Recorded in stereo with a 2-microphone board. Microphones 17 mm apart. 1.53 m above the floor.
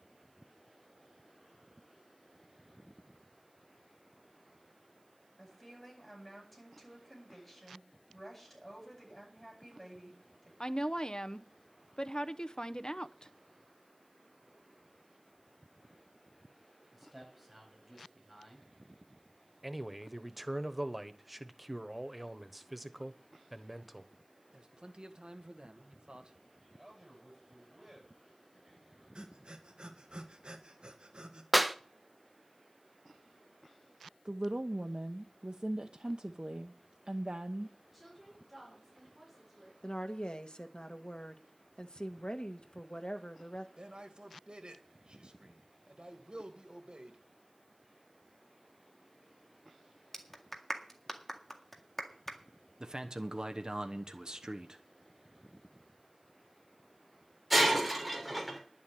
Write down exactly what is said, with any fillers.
A feeling amounting to a conviction rushed over the unhappy lady. I know I am, but how did you find it out? The step sounded just behind. Anyway, the return of the light should cure all ailments, physical and mental. There's plenty of time for them, I thought. The little woman listened attentively, and then... Children, dogs, and horses were... Thénardier said not a word, and seemed ready for whatever the rest... Then I forbid it, she screamed, and I will be obeyed. The phantom glided on into a street.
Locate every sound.
5.4 s a woman speaking: 5° left (ahead or behind), 9.5 m
10.6 s a woman speaking: 45° left (ahead or behind), 0.7 m
16.9 s a man speaking: 15° right (ahead or behind), 8 m
19.6 s a man speaking: centre (ahead or behind), 1.0 m
24.5 s a man speaking: 65° right (ahead or behind), 1.4 m
26.6 s a man speaking: 25° right (ahead or behind), 9.5 m
29.1 s breathing: 70° right (ahead or behind), 1.5 m
31.5 s a clap: 5° right (ahead or behind), 0.8 m
34.2 s a woman speaking: 70° right (ahead or behind), 0.8 m
37.9 s a woman speaking: 15° right (ahead or behind), 5.5 m
39.8 s a woman speaking: 60° left (ahead or behind), 1.5 m
43.8 s a man speaking: 60° right (ahead or behind), 2 m
50.1 s a clap: 10° left (ahead or behind), 1.9 m
52.8 s a man speaking: 50° right (ahead or behind), 1.0 m
57.5 s breaking glass: 5° right (ahead or behind), 3 m